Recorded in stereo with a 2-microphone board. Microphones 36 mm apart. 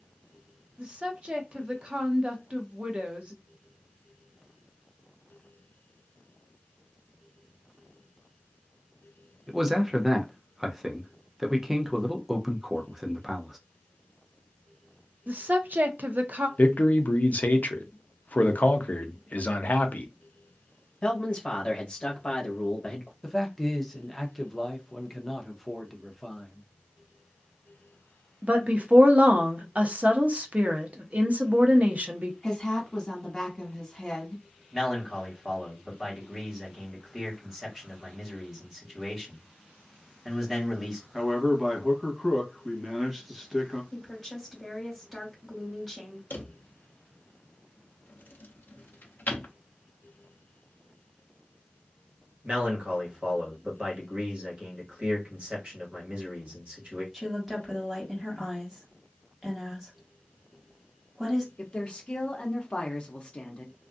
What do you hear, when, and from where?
0.8 s a woman speaking: 35° right (ahead or behind), 0.7 m
9.5 s a man speaking: 10° right (ahead or behind), 0.5 m
15.3 s a woman speaking: 60° right (ahead or behind), 0.5 m
16.6 s a man speaking: 50° left (ahead or behind), 0.6 m
21.0 s a man speaking: 30° left (ahead or behind), 1.0 m
23.2 s a man speaking: 5° left (ahead or behind), 0.7 m
28.4 s a woman speaking: 45° right (ahead or behind), 0.6 m
32.4 s a woman speaking: 20° left (ahead or behind), 1.4 m
34.7 s a man speaking: 10° right (ahead or behind), 1.6 m
41.1 s a man speaking: 5° right (ahead or behind), 1.0 m
43.9 s a woman speaking: centre (ahead or behind), 1.5 m
46.3 s a drawer: 75° left (ahead or behind), 0.6 m
52.4 s a man speaking: 35° right (ahead or behind), 1.4 m
57.1 s a woman speaking: 10° right (ahead or behind), 1.5 m
61.6 s a woman speaking: 30° left (ahead or behind), 0.8 m